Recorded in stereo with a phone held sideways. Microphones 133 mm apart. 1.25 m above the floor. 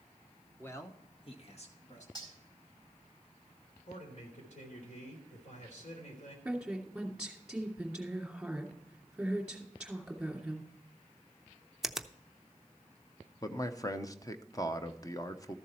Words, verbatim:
Well, he asked brusquely. Pardon me, continued he, if I have said anything. Frederick went too deep into her heart for her to talk about him. Let my friends take thought of the artful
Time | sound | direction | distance
0.6 | a man speaking | 15° left (ahead or behind) | 1.1 m
2.1 | cutlery clinking | 30° left (ahead or behind) | 4 m
3.9 | a man speaking | 70° left (ahead or behind) | 3.5 m
6.5 | a woman speaking | 5° right (ahead or behind) | 2.5 m
11.8 | a finger snap | centre (ahead or behind) | 0.6 m
13.4 | a man speaking | 25° left (ahead or behind) | 0.8 m